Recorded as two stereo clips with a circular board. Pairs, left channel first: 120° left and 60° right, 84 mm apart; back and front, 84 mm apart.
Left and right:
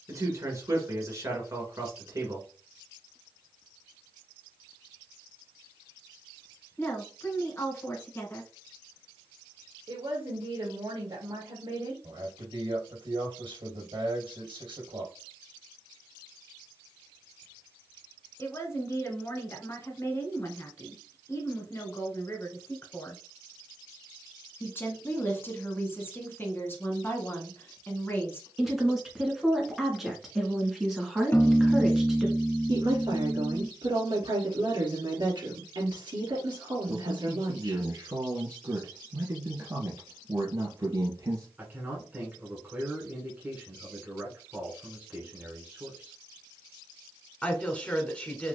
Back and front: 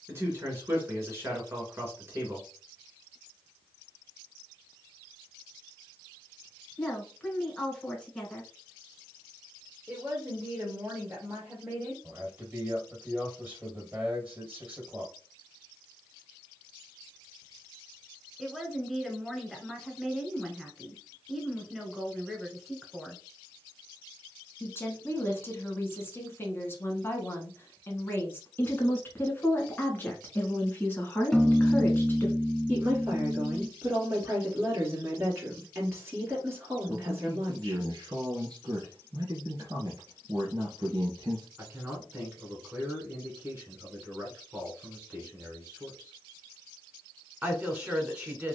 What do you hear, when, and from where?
0.1 s a man speaking: 40° right, 2 m
6.8 s a woman speaking: 110° left, 1.7 m
9.9 s a woman speaking: 70° right, 2.5 m
12.0 s a man speaking: 65° right, 3 m
18.4 s a woman speaking: 90° left, 1.3 m
24.6 s a woman speaking: 155° left, 1.2 m
28.6 s a woman speaking: 145° right, 1.4 m
31.3 s a piano: 100° left, 0.5 m
32.7 s a woman speaking: 55° right, 2.5 m
36.9 s a man speaking: 25° right, 2.5 m
41.6 s a man speaking: 25° right, 1.5 m
47.4 s a woman speaking: 60° left, 1.1 m